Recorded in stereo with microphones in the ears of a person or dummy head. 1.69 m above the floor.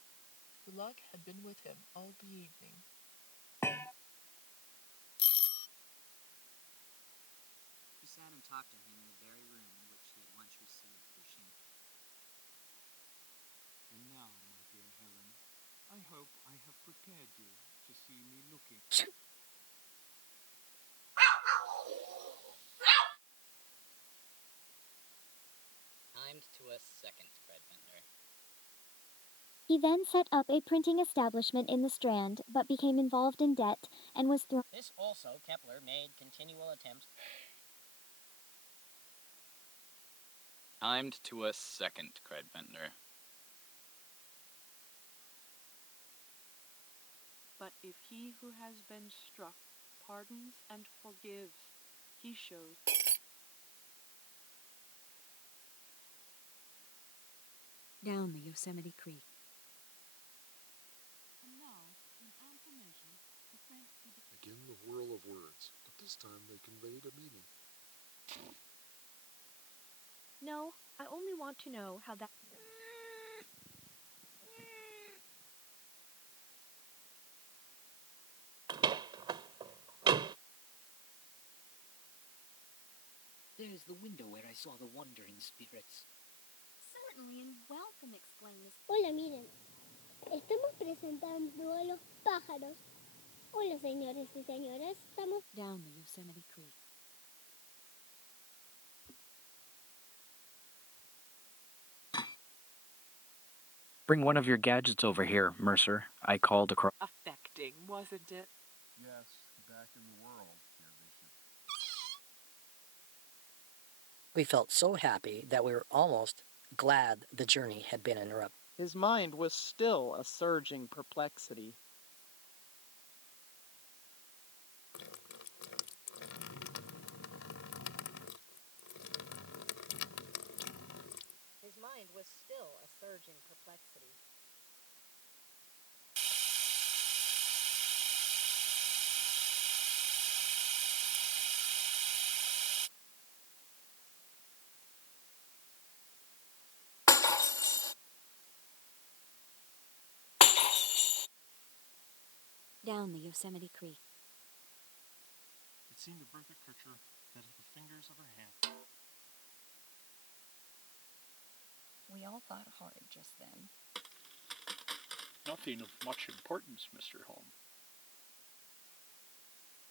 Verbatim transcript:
The luck had been with him all the evening. He sat and talked to him in the very room in which he had once received Grushenka. And now, my dear Helen, I hope I have prepared you to see me looking. Timed to a second, Fred Ventnor. He then set up a printing establishment in the Strand, but became involved in debt, and was thrown... This also Kepler made continual attempts... Timed to a second, cried Ventnor. But if he who has been struck pardons and forgives, he shows... Down the Yosemite Creek. And now, in ample measure, the French... Again the whirl of words, but this time they conveyed a meaning. No, I only want to know how that... There's the window where I saw the wandering spirits. Certainly, and welcome, exclaimed Miss... Hola, miren. Estamos presentando a los pájaros. Hola, señores y señoras. Estamos... Down the Yosemite Creek. Bring one of your gadgets over here, Mercer. I called across... Affecting, wasn't it? Yes, back in the world, dear Bishop. We felt so happy that we were almost glad the journey had been interrupted. His mind was still a surging perplexity. His mind was still a surging perplexity. Down the Yosemite Creek. It seemed to Bertha Kircher that at the fingers of her hand... We all thought hard just then. Nothing of much importance, Mister Holmes.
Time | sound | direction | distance
0.7 | a woman speaking | 45° left (ahead or behind) | ?
3.6 | a thud | 15° left (ahead or behind) | ?
5.2 | a doorbell | 30° left (ahead or behind) | ?
8.0 | a man speaking | 55° right (ahead or behind) | ?
13.9 | a man speaking | 15° right (ahead or behind) | ?
18.9 | a sneeze | 45° right (ahead or behind) | ?
21.2 | an explosion | 65° right (ahead or behind) | ?
26.1 | a man speaking | 50° right (ahead or behind) | ?
29.7 | a woman speaking | 25° left (ahead or behind) | ?
34.7 | a man speaking | 65° right (ahead or behind) | ?
37.2 | whispering | 40° right (ahead or behind) | ?
40.8 | a man speaking | centre (ahead or behind) | ?
47.6 | a woman speaking | 5° left (ahead or behind) | ?
52.9 | breaking glass | 15° right (ahead or behind) | ?
58.0 | a woman speaking | 50° left (ahead or behind) | ?
61.4 | a woman speaking | 50° right (ahead or behind) | ?
64.3 | a man speaking | 75° right (ahead or behind) | ?
68.3 | a gunshot | 40° right (ahead or behind) | ?
70.4 | a woman speaking | 5° left (ahead or behind) | ?
72.4 | a cat meowing | 5° left (ahead or behind) | ?
78.7 | a door slam | 25° right (ahead or behind) | ?
83.6 | a man speaking | 45° left (ahead or behind) | ?
86.8 | a woman speaking | 70° left (ahead or behind) | ?
88.9 | a child speaking | 35° left (ahead or behind) | ?
95.5 | a woman speaking | 25° left (ahead or behind) | ?
99.0 | knocking | 25° left (ahead or behind) | ?
104.1 | a man speaking | 10° left (ahead or behind) | ?
107.0 | a woman speaking | 10° right (ahead or behind) | ?
109.0 | a man speaking | 85° right | ?
111.7 | a cupboard door | 65° right (ahead or behind) | ?
114.3 | a man speaking | 50° right (ahead or behind) | ?
118.8 | a woman speaking | 30° left (ahead or behind) | ?
124.9 | dripping | 70° left (ahead or behind) | ?
131.6 | a woman speaking | 35° right (ahead or behind) | ?
136.2 | frying | 35° right (ahead or behind) | ?
147.1 | breaking glass | 15° left (ahead or behind) | ?
150.4 | breaking glass | 35° left (ahead or behind) | ?
152.8 | a woman speaking | 30° right (ahead or behind) | ?
155.9 | a man speaking | 55° right (ahead or behind) | ?
158.6 | a snare drum | 45° right (ahead or behind) | ?
162.1 | a woman speaking | 25° right (ahead or behind) | ?
163.9 | a dropped coin | centre (ahead or behind) | ?
165.4 | a man speaking | 5° right (ahead or behind) | ?